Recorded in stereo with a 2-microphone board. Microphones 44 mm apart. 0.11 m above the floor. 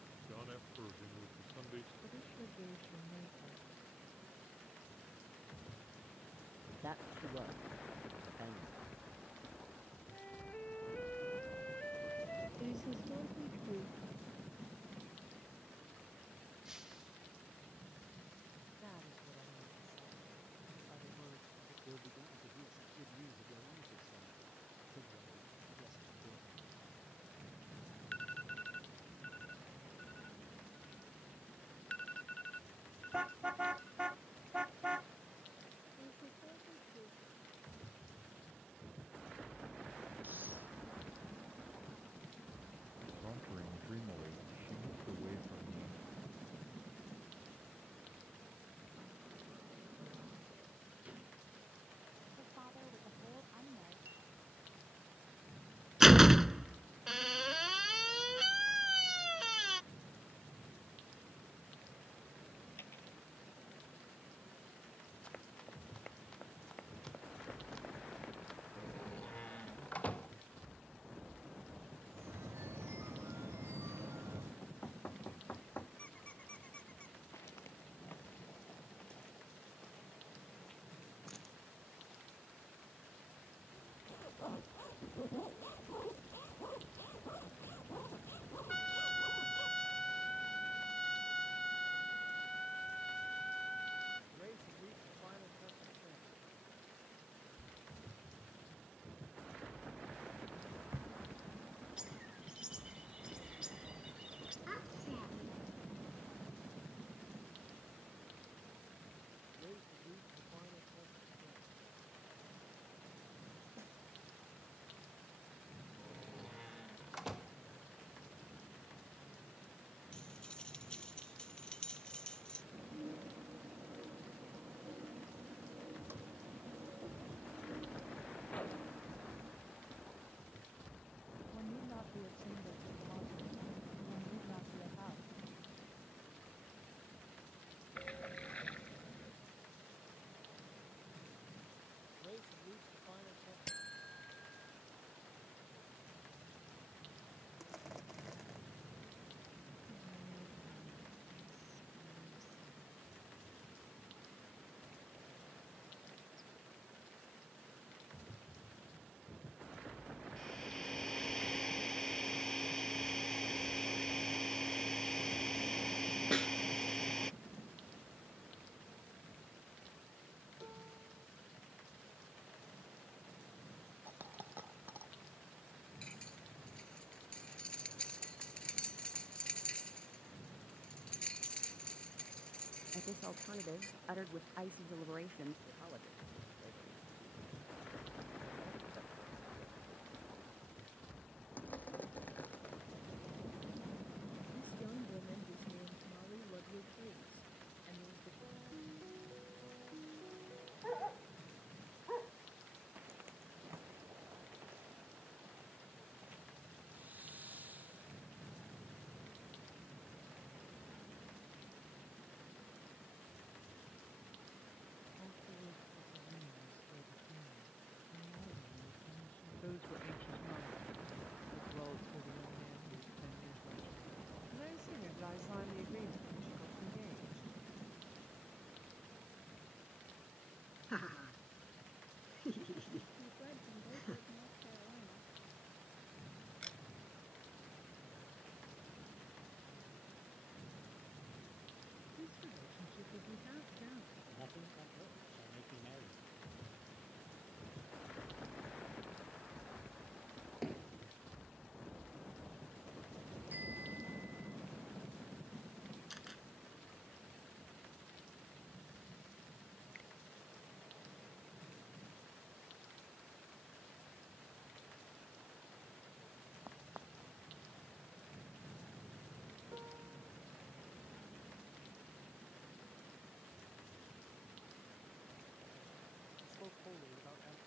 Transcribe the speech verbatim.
John F. Pershing with the Sunday Traditional Version Maker. That's the work of the founder. It is historically true that is what I meant to say. Other words that will begin to produce a good use of your language, sir, said Roland, addressing Jordan. Sauntering dreamily, she moved away from me. Her father was a bold unknown. Grace had reached the final touch of strength. Up, Sally. Grace had reached the final touch of strength. One need not be a chamber to be haunted. One need not be a house. Grace had reached the final touch. Midnight is gruesome. At this alternative, uttered with icy deliberation, the apologist for slavery, the anti-capitalist, was more successful in his field of social reform. This young woman was named Molly Ludwig Hayes, and was the half the width of the room was still between them, and neither made any show. Those were anxious moments for me, as well as for the young man who was ten years my junior. No sooner did I sign the agreement when she got engaged. Ha ha ha. He fled from Beaufort, North Carolina. This relationship is without doubt. Nothing on earth shall make me marry you. He spoke wholly without animal.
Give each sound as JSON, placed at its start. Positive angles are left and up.
{"t": 0.3, "sound": "a man speaking", "side_deg": -10}
{"t": 2.0, "sound": "a woman speaking", "side_deg": 25}
{"t": 6.8, "sound": "a man speaking", "side_deg": -65}
{"t": 10.1, "sound": "a flute", "side_deg": 30}
{"t": 12.6, "sound": "a woman speaking", "side_deg": -10}
{"t": 16.6, "sound": "breaking glass", "side_deg": -15}
{"t": 18.8, "sound": "a woman speaking", "side_deg": 5}
{"t": 21.9, "sound": "a man speaking", "side_deg": -15}
{"t": 28.1, "sound": "an alarm", "side_deg": 25}
{"t": 33.1, "sound": "a car horn", "side_deg": -20}
{"t": 36.0, "sound": "a woman speaking", "side_deg": 30}
{"t": 40.2, "sound": "breathing", "side_deg": -45}
{"t": 43.1, "sound": "a man speaking", "side_deg": -45}
{"t": 48.9, "sound": "a sliding door", "side_deg": -30}
{"t": 52.4, "sound": "a woman speaking", "side_deg": -30}
{"t": 54.0, "sound": "dishes clattering", "side_deg": -70}
{"t": 56.0, "sound": "a door slam", "side_deg": -10}
{"t": 62.8, "sound": "a dropped coin", "side_deg": 60}
{"t": 65.2, "sound": "running footsteps", "side_deg": 25}
{"t": 68.8, "sound": "a door slam", "side_deg": 35}
{"t": 72.1, "sound": "a phone ringing", "side_deg": -80}
{"t": 74.6, "sound": "knocking", "side_deg": 40}
{"t": 76.0, "sound": "a squeak", "side_deg": 30}
{"t": 77.3, "sound": "footsteps", "side_deg": 85}
{"t": 83.7, "sound": "a zipper", "side_deg": 60}
{"t": 88.7, "sound": "a trumpet", "side_deg": 15}
{"t": 94.3, "sound": "a man speaking", "side_deg": -10}
{"t": 97.6, "sound": "a thud", "side_deg": -80}
{"t": 102.0, "sound": "a bird", "side_deg": -20}
{"t": 104.7, "sound": "a child speaking", "side_deg": -5}
{"t": 109.5, "sound": "a man speaking", "side_deg": -30}
{"t": 113.8, "sound": "a snare drum", "side_deg": -75}
{"t": 116.0, "sound": "a door slam", "side_deg": -10}
{"t": 120.1, "sound": "cutlery clinking", "side_deg": 20}
{"t": 122.7, "sound": "dishes clattering", "side_deg": -60}
{"t": 128.5, "sound": "a gunshot", "side_deg": 35}
{"t": 131.5, "sound": "a woman speaking", "side_deg": 25}
{"t": 137.9, "sound": "a splash", "side_deg": 30}
{"t": 142.2, "sound": "a man speaking", "side_deg": 10}
{"t": 143.7, "sound": "a buzzer", "side_deg": 15}
{"t": 147.6, "sound": "crushing", "side_deg": -5}
{"t": 149.9, "sound": "whispering", "side_deg": 5}
{"t": 160.4, "sound": "a hair dryer", "side_deg": 15}
{"t": 166.3, "sound": "a snare drum", "side_deg": 15}
{"t": 170.6, "sound": "a piano", "side_deg": -50}
{"t": 174.1, "sound": "a dropped coin", "side_deg": -50}
{"t": 176.0, "sound": "cutlery clinking", "side_deg": 25}
{"t": 182.9, "sound": "a woman speaking", "side_deg": -35}
{"t": 185.7, "sound": "a man speaking", "side_deg": -60}
{"t": 191.6, "sound": "crushing", "side_deg": 40}
{"t": 194.6, "sound": "a woman speaking", "side_deg": 35}
{"t": 198.4, "sound": "a piano", "side_deg": -45}
{"t": 200.8, "sound": "a dog barking", "side_deg": 5}
{"t": 202.9, "sound": "footsteps", "side_deg": -40}
{"t": 206.9, "sound": "a hiss", "side_deg": -40}
{"t": 215.2, "sound": "a woman speaking", "side_deg": 35}
{"t": 219.6, "sound": "a woman speaking", "side_deg": 35}
{"t": 224.5, "sound": "a woman speaking", "side_deg": -15}
{"t": 230.9, "sound": "laughter", "side_deg": 15}
{"t": 233.2, "sound": "a woman speaking", "side_deg": 50}
{"t": 236.6, "sound": "a camera shutter", "side_deg": 25}
{"t": 242.2, "sound": "a woman speaking", "side_deg": -30}
{"t": 244.2, "sound": "a man speaking", "side_deg": 20}
{"t": 250.6, "sound": "hammering", "side_deg": 0}
{"t": 253.5, "sound": "a bicycle bell", "side_deg": -45}
{"t": 256.1, "sound": "a camera shutter", "side_deg": -5}
{"t": 259.9, "sound": "a finger snap", "side_deg": 20}
{"t": 266.7, "sound": "a crack", "side_deg": -45}
{"t": 269.7, "sound": "a piano", "side_deg": -80}
{"t": 276.4, "sound": "a man speaking", "side_deg": 5}